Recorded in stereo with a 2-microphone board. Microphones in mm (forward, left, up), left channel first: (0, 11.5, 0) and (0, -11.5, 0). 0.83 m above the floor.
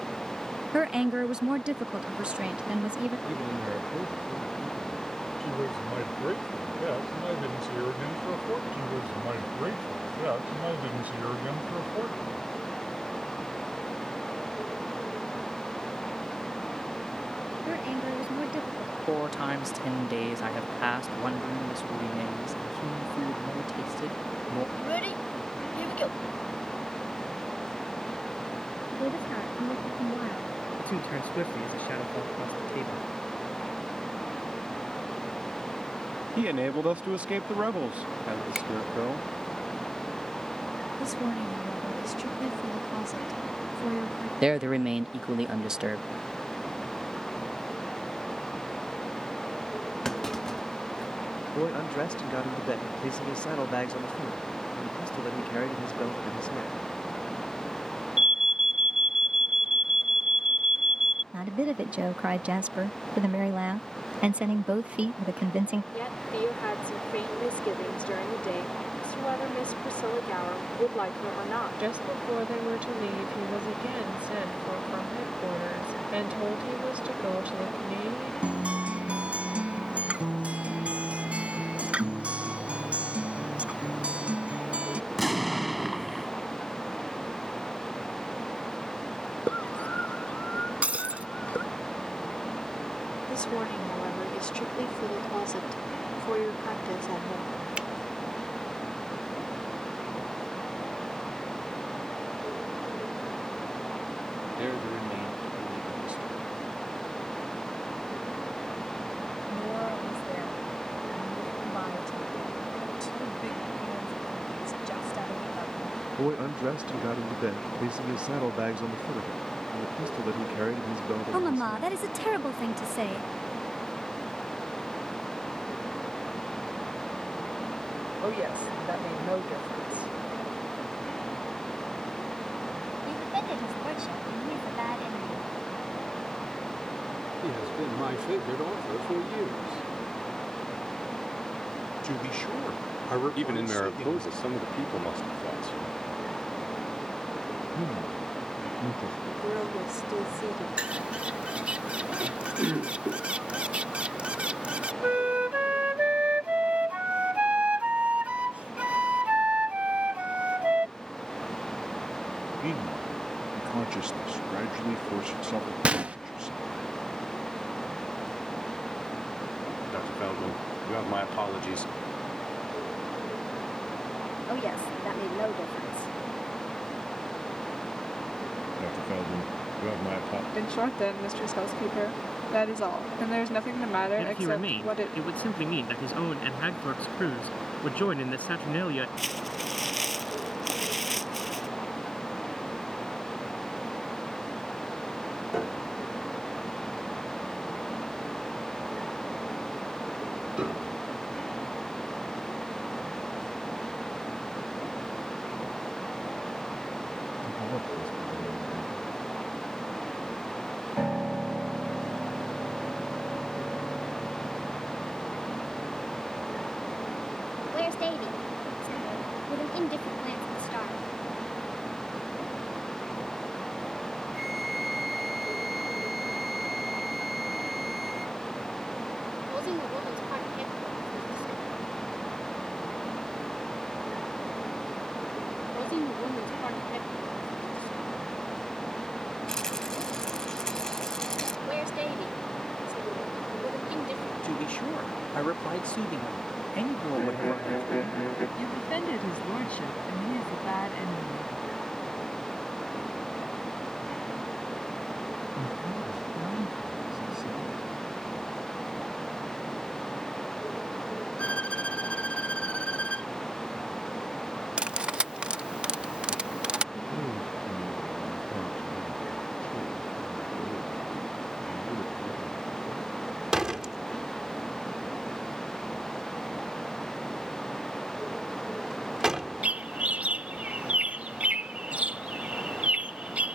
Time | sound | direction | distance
0.7 | a woman speaking | 15° right (ahead or behind) | ?
3.3 | a man speaking | 60° right (ahead or behind) | ?
5.4 | a man speaking | 10° left (ahead or behind) | ?
8.7 | a man speaking | 80° right | ?
17.7 | a woman speaking | 50° right (ahead or behind) | ?
19.1 | a man speaking | centre (ahead or behind) | ?
24.8 | a child speaking | 80° left | ?
28.9 | a woman speaking | 65° left (ahead or behind) | ?
30.8 | a man speaking | 75° left (ahead or behind) | ?
36.4 | a man speaking | 70° right (ahead or behind) | ?
38.5 | a finger snap | 5° right (ahead or behind) | ?
41.0 | a woman speaking | centre (ahead or behind) | ?
44.4 | a man speaking | 25° right (ahead or behind) | ?
50.0 | a clunk | 20° left (ahead or behind) | ?
51.5 | a man speaking | 50° left (ahead or behind) | ?
58.2 | an alarm | 30° right (ahead or behind) | ?
61.3 | a woman speaking | 60° right (ahead or behind) | ?
65.9 | a woman speaking | 65° left (ahead or behind) | ?
71.8 | a woman speaking | 65° right (ahead or behind) | ?
78.4 | a guitar | 65° right (ahead or behind) | ?
85.1 | an explosion | 5° right (ahead or behind) | ?
89.5 | a scream | 85° left | ?
90.8 | breaking glass | 70° right (ahead or behind) | ?
93.3 | a woman speaking | 40° left (ahead or behind) | ?
97.8 | a finger snap | 50° right (ahead or behind) | ?
104.6 | a man speaking | 60° right (ahead or behind) | ?
109.5 | a woman speaking | 25° left (ahead or behind) | ?
116.2 | a man speaking | 50° right (ahead or behind) | ?
121.3 | a woman speaking | centre (ahead or behind) | ?
128.2 | a woman speaking | 70° right (ahead or behind) | ?
133.1 | a woman speaking | 35° right (ahead or behind) | ?
137.4 | a man speaking | 40° right (ahead or behind) | ?
142.0 | a man speaking | 40° left (ahead or behind) | ?
143.4 | a man speaking | 35° left (ahead or behind) | ?
147.7 | a man speaking | 50° left (ahead or behind) | ?
149.3 | a woman speaking | 30° right (ahead or behind) | ?
150.8 | a bird | 60° right (ahead or behind) | ?
155.0 | a flute | 80° right | ?
162.6 | a man speaking | 30° right (ahead or behind) | ?
165.8 | a gunshot | 55° right (ahead or behind) | ?
169.9 | a man speaking | 60° left (ahead or behind) | ?
174.5 | a woman speaking | 70° left (ahead or behind) | ?
178.8 | a man speaking | 20° right (ahead or behind) | ?
180.5 | a woman speaking | 40° left (ahead or behind) | ?
184.2 | a man speaking | 80° left | ?
189.2 | crumpling | centre (ahead or behind) | ?
195.5 | a piano | 10° right (ahead or behind) | ?
200.6 | a piano | 45° right (ahead or behind) | ?
207.4 | a man speaking | 70° left (ahead or behind) | ?
211.0 | a piano | 15° right (ahead or behind) | ?
217.7 | a woman speaking | 60° left (ahead or behind) | ?
224.3 | a flute | 5° right (ahead or behind) | ?
229.5 | a woman speaking | 50° right (ahead or behind) | ?
235.7 | a woman speaking | 80° left | ?
239.5 | a rattle | 25° left (ahead or behind) | ?
241.7 | a woman speaking | 50° right (ahead or behind) | ?
244.4 | a man speaking | 60° left (ahead or behind) | ?
247.2 | a violin | 80° left | ?
248.6 | a woman speaking | 60° left (ahead or behind) | ?
255.6 | a man speaking | 20° right (ahead or behind) | ?
261.4 | a violin | 65° left (ahead or behind) | ?
264.8 | cutlery clinking | 50° right (ahead or behind) | ?
266.9 | a man speaking | 55° left (ahead or behind) | ?
273.5 | a door slam | 25° right (ahead or behind) | ?
279.6 | a bird | 80° right | ?